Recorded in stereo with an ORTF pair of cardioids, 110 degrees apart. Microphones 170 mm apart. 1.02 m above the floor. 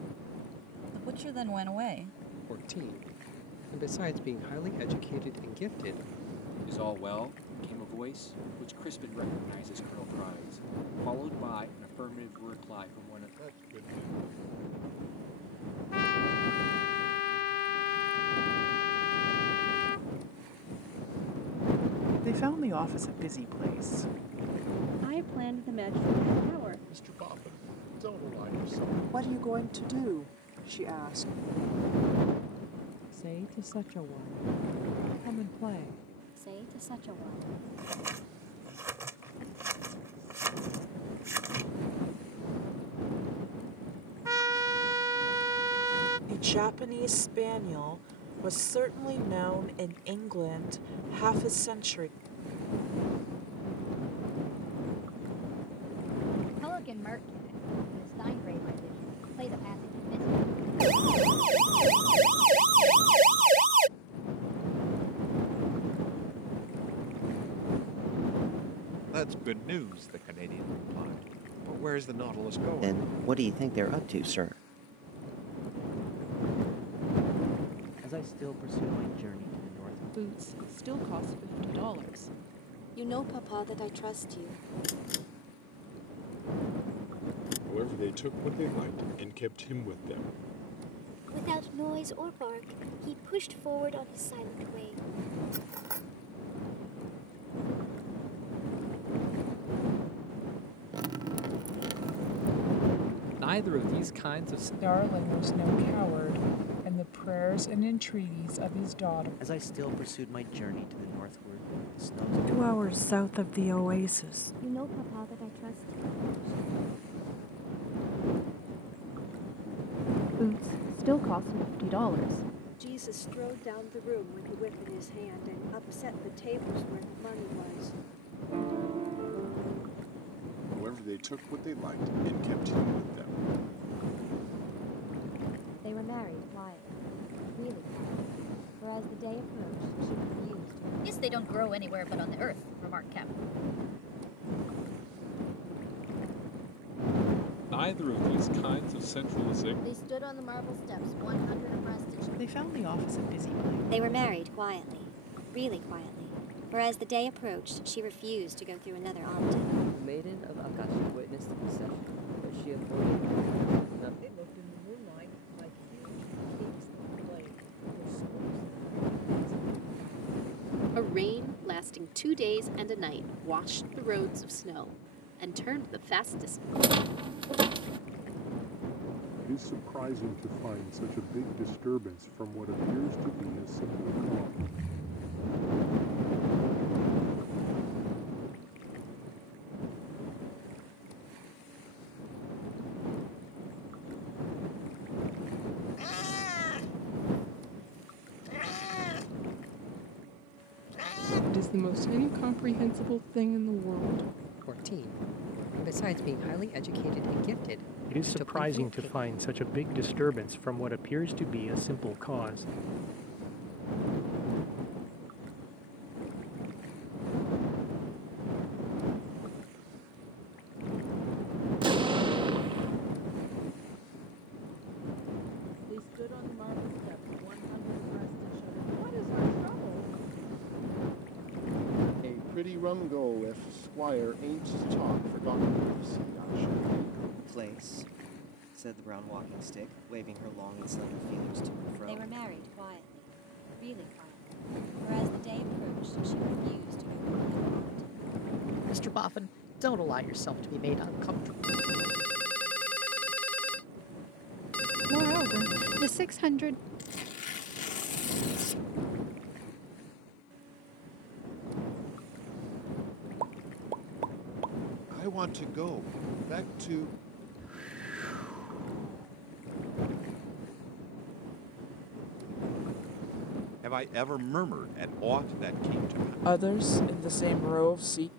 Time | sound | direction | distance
0.9 | a woman speaking | 55° right | ?
2.5 | a man speaking | 50° left | ?
6.7 | a man speaking | 35° left | ?
13.4 | a man speaking | 55° right | ?
15.9 | a trumpet | 65° left | ?
22.2 | a woman speaking | 15° right | ?
25.0 | a woman speaking | 50° right | ?
26.9 | a man speaking | 65° right | ?
29.1 | a woman speaking | 25° right | ?
33.1 | a woman speaking | 60° left | ?
36.4 | a woman speaking | 35° right | ?
37.8 | scissors | 15° right | ?
44.2 | a trumpet | 20° right | ?
46.3 | a woman speaking | 65° right | ?
56.6 | a woman speaking | 5° left | ?
60.8 | a siren | 60° right | ?
69.1 | a man speaking | 60° right | ?
72.8 | a man speaking | 50° right | ?
78.0 | a man speaking | 5° left | ?
80.2 | a woman speaking | 40° right | ?
83.0 | a woman speaking | 30° left | ?
84.8 | a camera shutter | 65° left | ?
87.7 | a man speaking | 50° left | ?
91.3 | a woman speaking | 50° right | ?
95.5 | cutlery clinking | 20° right | ?
100.9 | dripping | 25° right | ?
103.4 | a man speaking | 60° right | ?
104.8 | a woman speaking | 65° left | ?
109.4 | a man speaking | 70° left | ?
112.5 | a woman speaking | 10° left | ?
114.6 | a woman speaking | 15° right | ?
120.4 | a woman speaking | 10° left | ?
122.8 | a woman speaking | 70° left | ?
128.5 | a piano | 40° right | ?
130.8 | a man speaking | 25° right | ?
135.8 | a woman speaking | 25° left | ?
141.0 | a woman speaking | 70° left | ?
147.7 | a man speaking | 40° left | ?
149.8 | a woman speaking | 25° left | ?
152.4 | a woman speaking | 50° left | ?
153.9 | a woman speaking | 45° right | ?
159.9 | a man speaking | 50° right | ?
164.2 | a woman speaking | 65° right | ?
170.9 | a woman speaking | 55° right | ?
176.8 | a rattle | 30° right | ?
179.4 | a man speaking | 20° right | ?
184.6 | a thud | 20° right | ?
196.0 | a cat meowing | 45° left | ?
201.5 | a woman speaking | 55° right | ?
204.7 | a man speaking | 60° left | ?
208.1 | a man speaking | 10° left | ?
221.7 | an explosion | 30° right | ?
225.9 | a woman speaking | 55° right | ?
232.2 | a man speaking | 50° right | ?
237.4 | a man speaking | 50° right | ?
242.1 | a woman speaking | 35° right | ?
248.9 | a man speaking | 60° left | ?
251.6 | a ringtone | 10° left | ?
255.1 | a woman speaking | 55° right | ?
257.0 | tearing paper | 50° left | ?
263.4 | a pop | 55° right | ?
265.1 | a man speaking | 50° right | ?
267.6 | a whoosh | 5° right | ?
273.8 | a man speaking | 65° right | ?
276.4 | a woman speaking | 25° left | ?